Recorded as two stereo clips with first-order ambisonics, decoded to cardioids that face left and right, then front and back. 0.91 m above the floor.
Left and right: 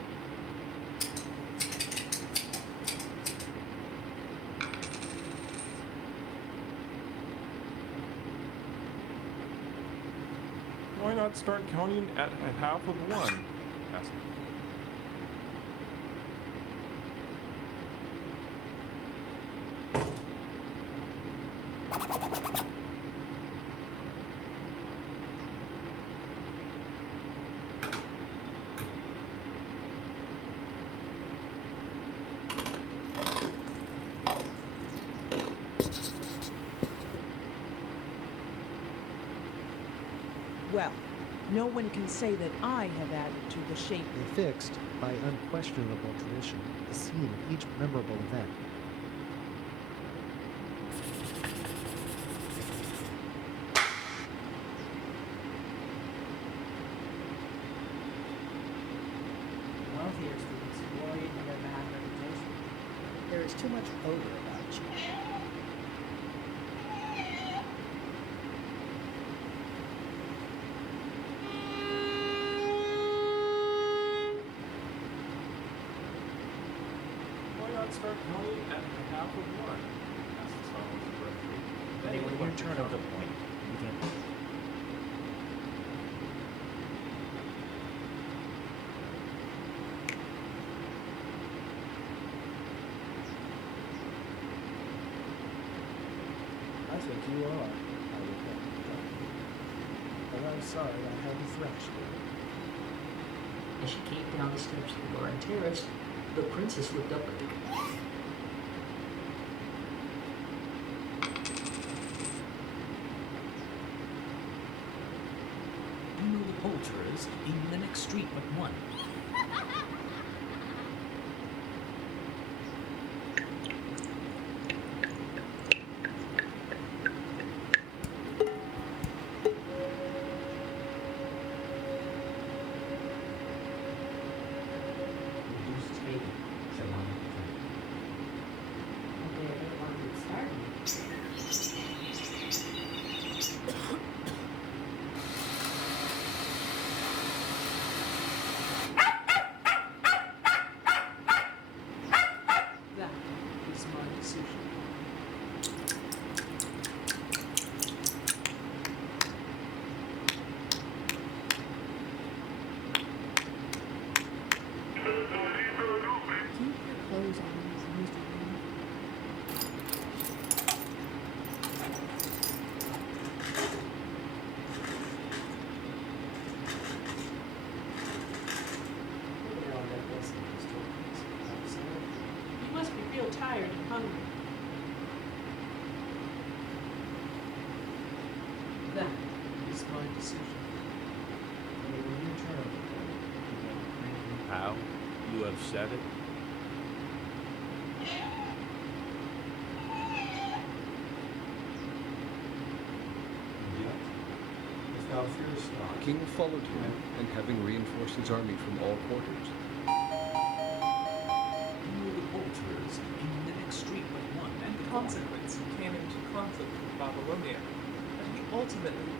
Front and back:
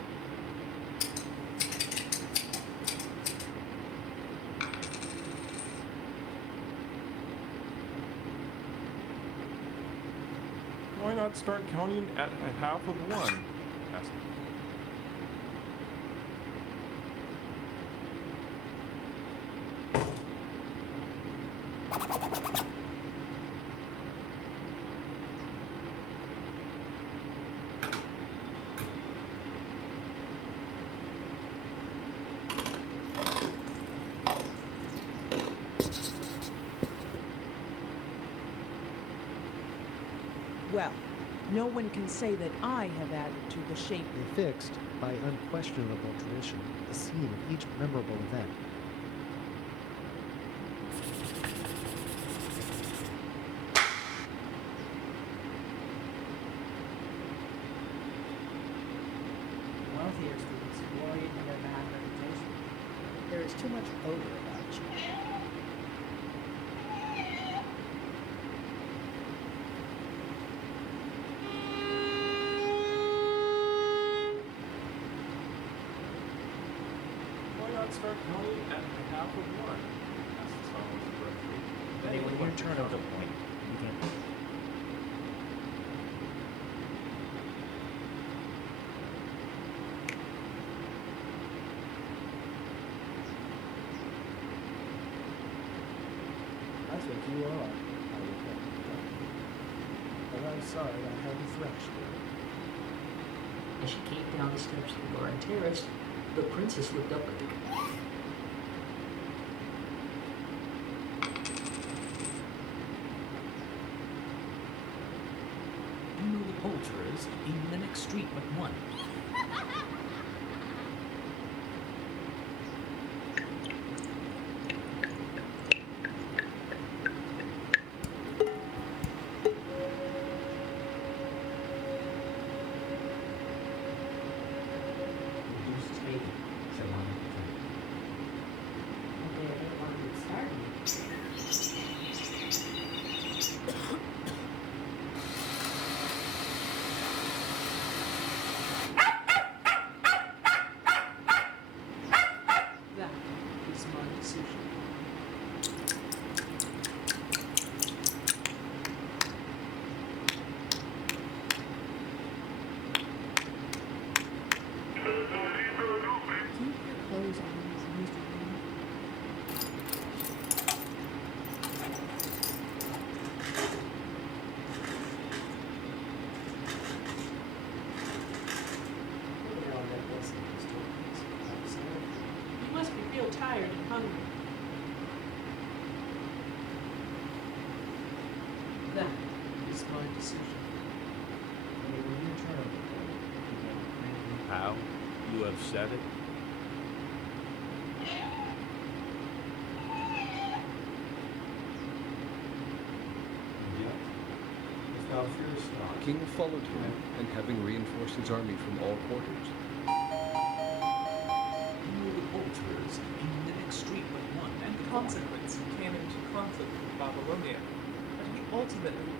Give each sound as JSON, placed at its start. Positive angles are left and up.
{"t": 1.0, "sound": "scissors", "azimuth_deg": 20, "distance_m": 3.5}
{"t": 4.6, "sound": "a dropped coin", "azimuth_deg": -35, "distance_m": 3.5}
{"t": 11.0, "sound": "a man speaking", "azimuth_deg": -115, "distance_m": 1.1}
{"t": 13.1, "sound": "a clink", "azimuth_deg": 25, "distance_m": 3.0}
{"t": 19.9, "sound": "a door slam", "azimuth_deg": -10, "distance_m": 2.5}
{"t": 21.9, "sound": "a zipper", "azimuth_deg": 35, "distance_m": 0.5}
{"t": 27.8, "sound": "a cupboard door", "azimuth_deg": -160, "distance_m": 5.5}
{"t": 32.5, "sound": "chewing", "azimuth_deg": -155, "distance_m": 3.0}
{"t": 35.8, "sound": "writing", "azimuth_deg": 115, "distance_m": 0.6}
{"t": 40.7, "sound": "a woman speaking", "azimuth_deg": 60, "distance_m": 0.6}
{"t": 44.1, "sound": "a man speaking", "azimuth_deg": -50, "distance_m": 0.5}
{"t": 50.9, "sound": "writing", "azimuth_deg": -170, "distance_m": 6.5}
{"t": 53.8, "sound": "a clap", "azimuth_deg": -155, "distance_m": 0.8}
{"t": 59.8, "sound": "a man speaking", "azimuth_deg": 160, "distance_m": 1.5}
{"t": 63.3, "sound": "a man speaking", "azimuth_deg": -85, "distance_m": 1.0}
{"t": 64.9, "sound": "a squeak", "azimuth_deg": 25, "distance_m": 1.3}
{"t": 71.4, "sound": "a violin", "azimuth_deg": -170, "distance_m": 5.0}
{"t": 77.5, "sound": "a man speaking", "azimuth_deg": -160, "distance_m": 2.5}
{"t": 82.0, "sound": "a man speaking", "azimuth_deg": -10, "distance_m": 1.3}
{"t": 84.0, "sound": "a snare drum", "azimuth_deg": 145, "distance_m": 3.5}
{"t": 90.1, "sound": "a finger snap", "azimuth_deg": 65, "distance_m": 0.9}
{"t": 96.9, "sound": "a man speaking", "azimuth_deg": 85, "distance_m": 1.2}
{"t": 103.8, "sound": "a man speaking", "azimuth_deg": -145, "distance_m": 3.5}
{"t": 107.6, "sound": "a gasp", "azimuth_deg": -10, "distance_m": 3.5}
{"t": 111.2, "sound": "a dropped coin", "azimuth_deg": 40, "distance_m": 1.3}
{"t": 116.2, "sound": "a man speaking", "azimuth_deg": 65, "distance_m": 1.3}
{"t": 118.9, "sound": "laughter", "azimuth_deg": 75, "distance_m": 1.0}
{"t": 123.4, "sound": "dripping", "azimuth_deg": -55, "distance_m": 0.6}
{"t": 128.0, "sound": "dishes clattering", "azimuth_deg": 40, "distance_m": 0.6}
{"t": 129.7, "sound": "a flute", "azimuth_deg": 40, "distance_m": 5.0}
{"t": 135.5, "sound": "a man speaking", "azimuth_deg": -5, "distance_m": 5.0}
{"t": 139.2, "sound": "a woman speaking", "azimuth_deg": 30, "distance_m": 3.0}
{"t": 140.8, "sound": "a bird", "azimuth_deg": 10, "distance_m": 7.5}
{"t": 143.7, "sound": "a cough", "azimuth_deg": -40, "distance_m": 1.1}
{"t": 145.2, "sound": "sawing", "azimuth_deg": 50, "distance_m": 4.0}
{"t": 149.0, "sound": "a dog barking", "azimuth_deg": 135, "distance_m": 1.0}
{"t": 152.9, "sound": "a woman speaking", "azimuth_deg": 130, "distance_m": 2.0}
{"t": 155.6, "sound": "dripping", "azimuth_deg": -10, "distance_m": 1.0}
{"t": 158.4, "sound": "a clap", "azimuth_deg": 50, "distance_m": 1.2}
{"t": 165.0, "sound": "singing", "azimuth_deg": -140, "distance_m": 2.0}
{"t": 166.5, "sound": "a woman speaking", "azimuth_deg": -100, "distance_m": 1.0}
{"t": 169.5, "sound": "keys jangling", "azimuth_deg": -50, "distance_m": 1.3}
{"t": 173.1, "sound": "cutlery clinking", "azimuth_deg": 130, "distance_m": 4.0}
{"t": 179.4, "sound": "a man speaking", "azimuth_deg": -10, "distance_m": 5.0}
{"t": 182.6, "sound": "a woman speaking", "azimuth_deg": 160, "distance_m": 3.5}
{"t": 188.9, "sound": "a woman speaking", "azimuth_deg": 20, "distance_m": 3.5}
{"t": 191.8, "sound": "a man speaking", "azimuth_deg": -165, "distance_m": 2.0}
{"t": 194.5, "sound": "a man speaking", "azimuth_deg": -15, "distance_m": 0.5}
{"t": 198.0, "sound": "a squeak", "azimuth_deg": 35, "distance_m": 4.5}
{"t": 203.6, "sound": "a man speaking", "azimuth_deg": 5, "distance_m": 5.0}
{"t": 205.9, "sound": "a man speaking", "azimuth_deg": -120, "distance_m": 1.1}
{"t": 209.9, "sound": "a ringtone", "azimuth_deg": -125, "distance_m": 2.5}
{"t": 211.8, "sound": "a man speaking", "azimuth_deg": 155, "distance_m": 2.0}
{"t": 214.7, "sound": "a woman speaking", "azimuth_deg": -150, "distance_m": 2.5}